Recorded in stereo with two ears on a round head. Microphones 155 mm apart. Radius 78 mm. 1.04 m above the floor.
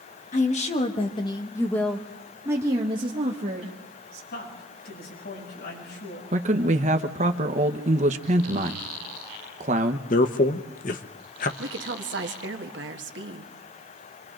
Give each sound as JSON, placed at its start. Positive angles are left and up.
{"t": 0.3, "sound": "a woman speaking", "side_deg": 45, "distance_m": 2.0}
{"t": 4.3, "sound": "a woman speaking", "side_deg": 70, "distance_m": 8.5}
{"t": 6.3, "sound": "a man speaking", "side_deg": -40, "distance_m": 1.1}
{"t": 10.1, "sound": "a man speaking", "side_deg": 50, "distance_m": 1.1}
{"t": 11.6, "sound": "a woman speaking", "side_deg": -75, "distance_m": 1.6}